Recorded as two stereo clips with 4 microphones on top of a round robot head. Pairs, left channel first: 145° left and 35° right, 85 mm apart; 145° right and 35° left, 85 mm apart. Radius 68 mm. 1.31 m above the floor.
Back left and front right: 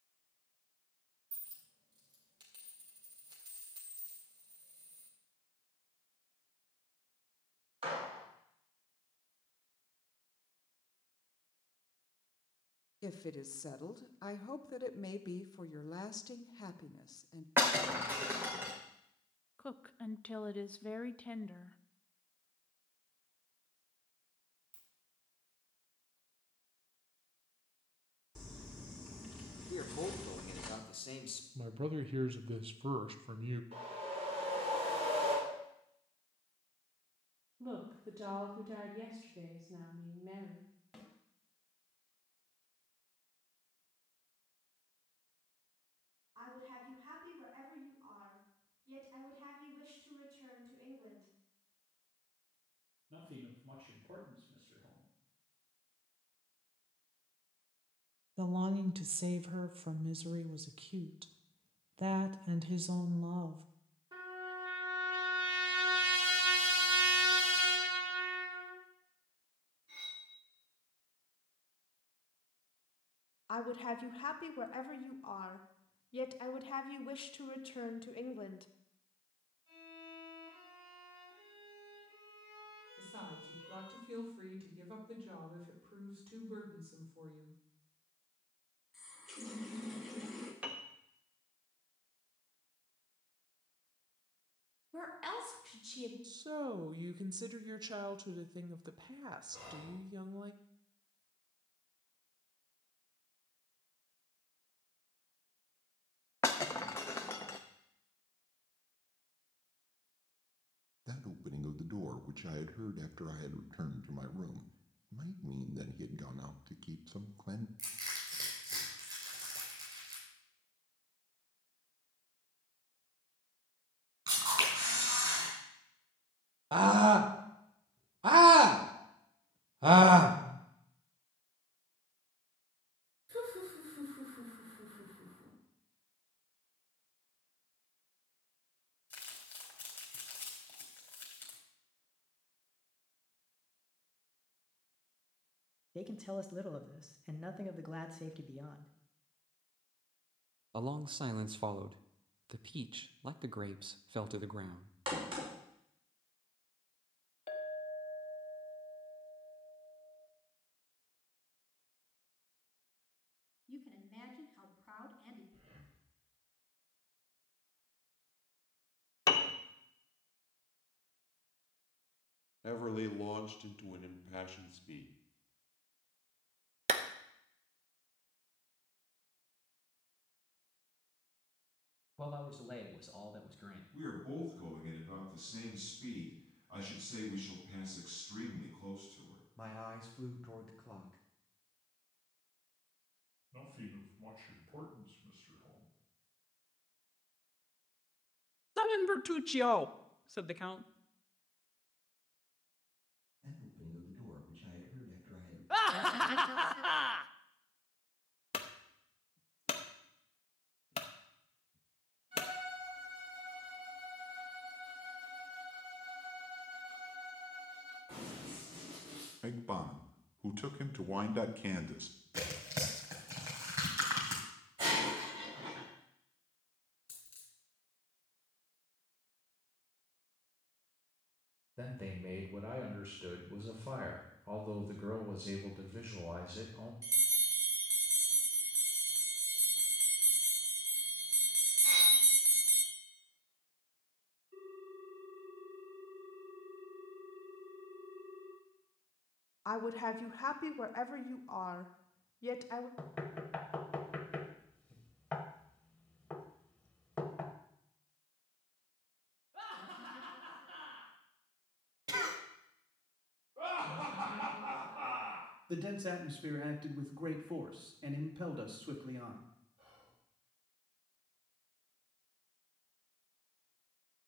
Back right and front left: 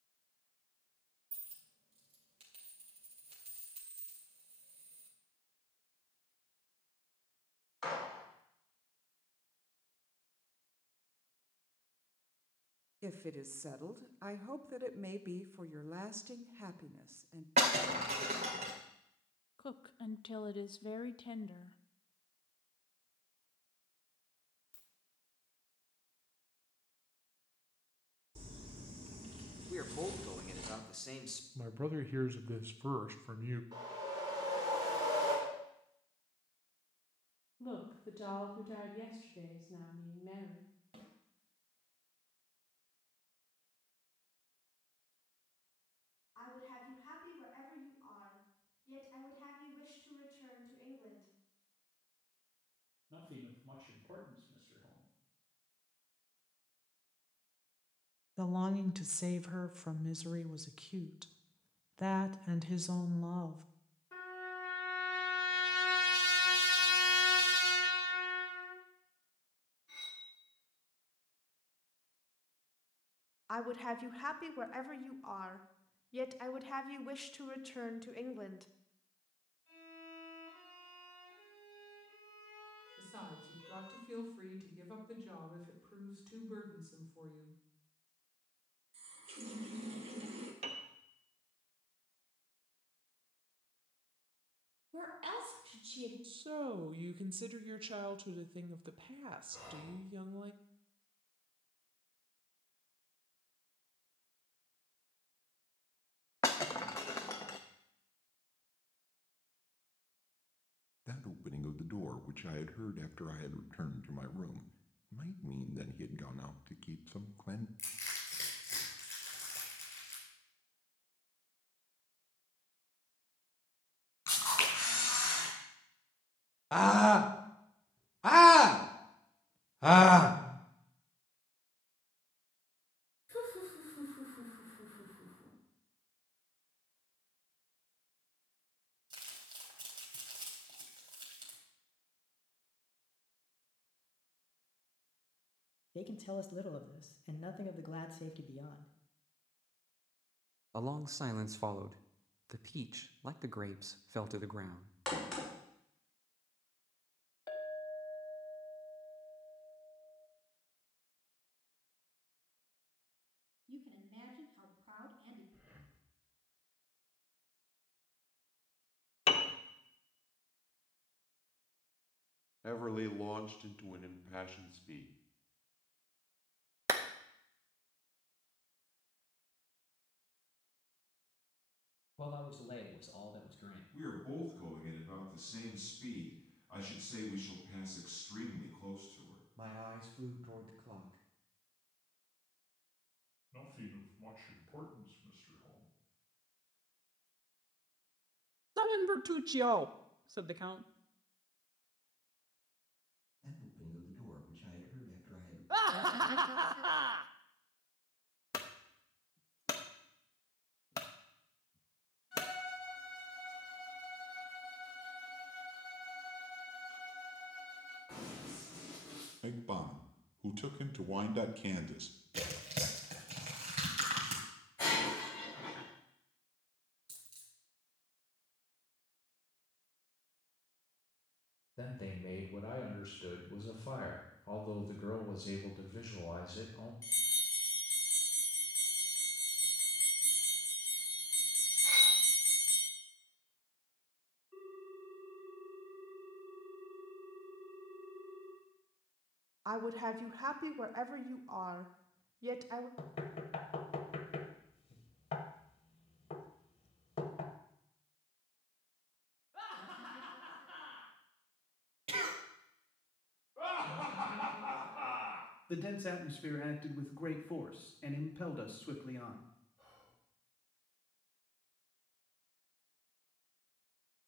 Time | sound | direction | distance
1.3 | a dropped coin | 10° left | 2.5 m
7.8 | a gunshot | 60° right | 5 m
13.0 | a woman speaking | 100° left | 0.8 m
17.6 | breaking glass | 35° left | 2.5 m
19.6 | a woman speaking | 140° right | 0.6 m
24.7 | a ringtone | 60° right | 5 m
28.4 | crumpling | 55° left | 3.5 m
29.7 | a man speaking | 130° left | 1.7 m
31.6 | a man speaking | 30° right | 1.0 m
33.7 | a whoosh | 20° right | 4 m
37.6 | a woman speaking | 90° right | 1.7 m
40.9 | a snare drum | 55° left | 3.5 m
46.4 | a woman speaking | 80° right | 5 m
53.1 | a man speaking | 20° right | 3 m
58.4 | a woman speaking | 50° right | 0.8 m
64.1 | a trumpet | 75° right | 4 m
69.9 | cutlery clinking | 60° right | 8.5 m
73.5 | a woman speaking | 125° left | 1.1 m
79.7 | a violin | 75° right | 5.5 m
83.0 | a woman speaking | 50° right | 4.5 m
88.9 | a running tap | 55° left | 1.3 m
90.6 | a piano | 40° left | 1.0 m
94.9 | a woman speaking | 55° left | 3 m
96.2 | a woman speaking | 10° left | 0.8 m
99.5 | whispering | 75° right | 7.5 m
106.4 | breaking glass | 175° right | 0.6 m
111.1 | a man speaking | 75° right | 0.8 m
117.8 | crushing | 80° right | 5.5 m
124.3 | a camera shutter | 80° right | 5 m
126.7 | a scream | 60° right | 1.3 m
130.4 | breathing | 135° left | 2.5 m
133.3 | laughter | 80° right | 6.5 m
139.1 | crumpling | 75° left | 2.5 m
145.9 | a man speaking | 115° right | 0.9 m
150.7 | a man speaking | 15° right | 0.6 m
155.1 | a crack | 60° right | 4 m
157.5 | a clink | 160° left | 1.5 m
163.7 | a woman speaking | 60° left | 3.5 m
165.5 | breathing | 40° right | 1.6 m
169.3 | a piano | 160° right | 0.9 m
172.6 | a man speaking | 140° left | 1.3 m
176.9 | a clap | 25° right | 0.8 m
182.2 | a man speaking | 120° right | 1.4 m
183.9 | a man speaking | 70° right | 8 m
189.6 | a man speaking | 60° left | 1.4 m
193.5 | a man speaking | 70° right | 6.5 m
198.8 | a woman speaking | 60° left | 0.6 m
203.4 | a man speaking | 55° right | 7.5 m
205.7 | laughter | 50° left | 0.7 m
208.5 | a clunk | 160° left | 0.8 m
212.3 | a violin | 55° right | 5 m
218.1 | running footsteps | 65° right | 5.5 m
219.4 | a man speaking | 35° left | 1.1 m
222.3 | tearing paper | 30° left | 2.5 m
224.8 | breaking glass | 70° right | 6 m
227.1 | a dropped coin | 75° left | 3 m
231.8 | a man speaking | 95° right | 1.8 m
237.0 | a bell | 85° right | 3.5 m
241.8 | cutlery clinking | 35° right | 4 m
244.5 | a ringtone | 60° right | 6 m
249.7 | a woman speaking | 90° left | 0.9 m
253.0 | knocking | 135° right | 1.2 m
259.5 | laughter | 50° right | 2.5 m
262.1 | a cough | 15° left | 2 m
263.6 | laughter | 60° right | 7 m
265.7 | a man speaking | 70° right | 2 m
269.8 | whispering | 45° right | 7 m